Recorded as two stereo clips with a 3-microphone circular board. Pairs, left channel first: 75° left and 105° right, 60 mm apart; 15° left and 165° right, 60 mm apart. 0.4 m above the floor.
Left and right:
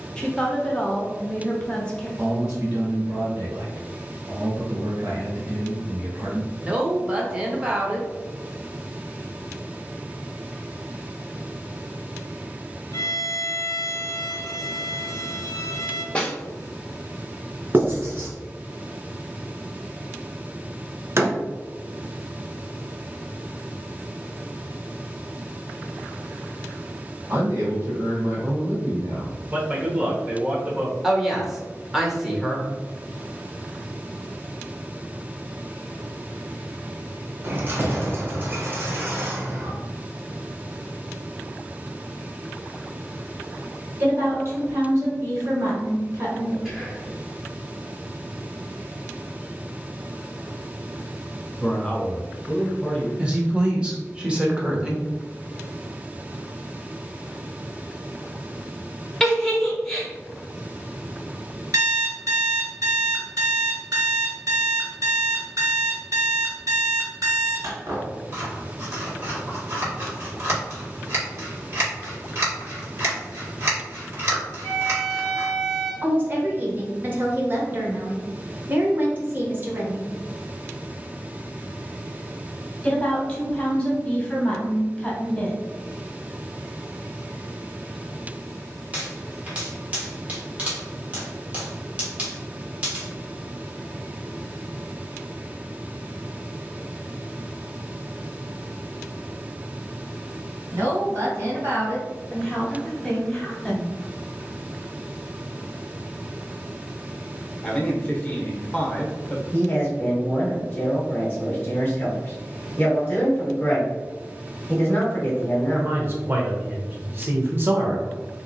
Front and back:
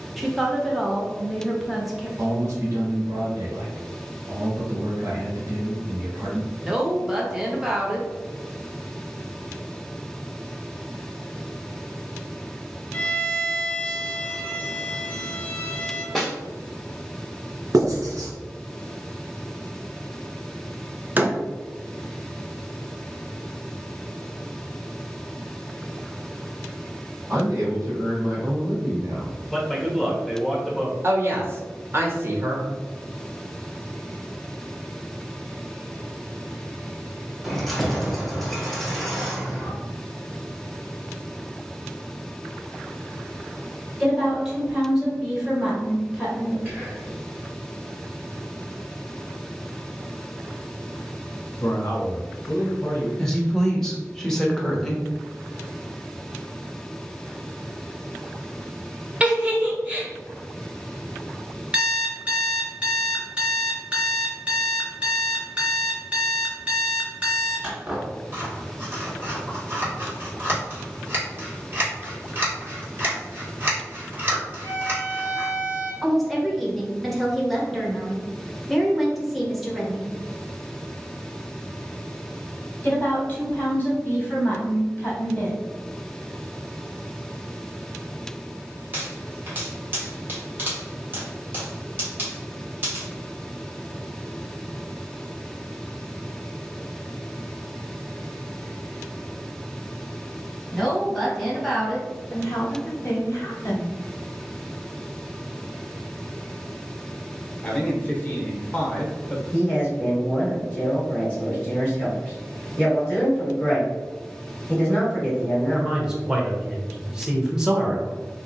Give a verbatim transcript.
She thought of it all and made her plans carefully. All must be done in broad daylight. All but the work I had to do in the apartment. No but and about it. I'm able to earn my own living now. But my good luck, they walked the boat. Oh yes, I see her. Get about two pounds of beef or mutton, cut and baked. For an hour. Whatever party. As you please, she said curtly. Almost every evening, until he left Durnmelling, Mary went to see Mister Rennie. Get about two pounds of beef or mutton, cut and baked. No but and about it. And how did the thing happen? I think in fifteen eighty-five, he has been one of General Grant's most generous helpers. Yet while doing from Grant, he does not forget the unknown. Your mind is quite unhinged. You see, from somewhere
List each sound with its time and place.
0.2 s a woman speaking: 105° left, 0.8 m
2.2 s a man speaking: 165° right, 1.7 m
6.6 s a woman speaking: 105° right, 0.8 m
12.9 s a violin: 80° left, 0.7 m
16.1 s a snare drum: 90° left, 1.1 m
17.7 s writing: 155° right, 1.8 m
21.2 s a door slam: 120° right, 0.7 m
27.3 s a man speaking: 125° right, 1.3 m
29.5 s a man speaking: 70° right, 0.9 m
31.0 s a woman speaking: 170° left, 1.0 m
37.4 s keys jangling: 70° right, 0.9 m
44.0 s a woman speaking: 85° right, 1.9 m
46.6 s whispering: 170° left, 1.2 m
51.6 s a man speaking: 5° right, 1.7 m
53.2 s a woman speaking: 55° right, 0.8 m
59.2 s a giggle: 150° left, 1.0 m
61.7 s an alarm clock: 95° right, 1.9 m
68.3 s scissors: 125° right, 2.0 m
74.6 s a violin: 5° right, 1.5 m
76.0 s a woman speaking: 70° right, 1.0 m
82.8 s a woman speaking: 20° left, 1.4 m
88.9 s a pop: 150° right, 1.6 m
100.7 s a woman speaking: 70° right, 1.8 m
102.3 s a woman speaking: 5° right, 1.6 m
107.6 s a man speaking: 35° left, 1.0 m
109.5 s a man speaking: 55° left, 1.3 m
115.7 s a man speaking: 95° right, 0.9 m